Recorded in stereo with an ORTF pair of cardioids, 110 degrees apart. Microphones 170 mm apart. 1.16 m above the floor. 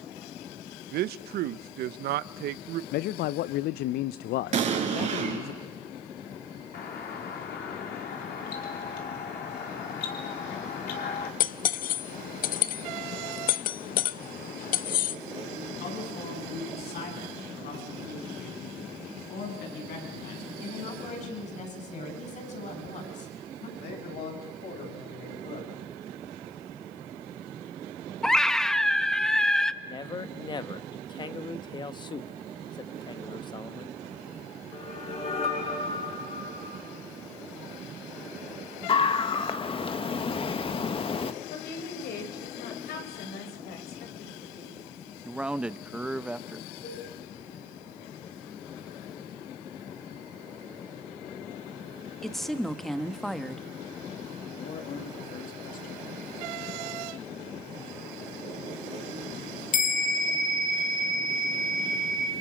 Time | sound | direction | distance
0.9 | a man speaking | 70° right | 0.8 m
2.9 | a man speaking | 70° left | 0.6 m
4.5 | an explosion | 45° right | 4 m
6.7 | a doorbell | 70° left | 4 m
11.4 | cutlery clinking | 60° left | 0.7 m
15.8 | a man speaking | 65° left | 9 m
20.6 | a woman speaking | 45° left | 9 m
23.8 | a man speaking | 70° left | 9.5 m
28.2 | a scream | 5° left | 1.2 m
29.8 | a man speaking | 25° left | 1.4 m
34.7 | a whoosh | 40° left | 7 m
38.9 | a scream | 35° left | 1.9 m
41.5 | a woman speaking | 70° left | 6 m
45.2 | a man speaking | 5° right | 0.8 m
46.8 | a cowbell | 55° left | 10 m
52.2 | a woman speaking | straight ahead | 1.6 m
54.6 | a man speaking | 55° left | 3 m
59.7 | a bell | 50° left | 2.5 m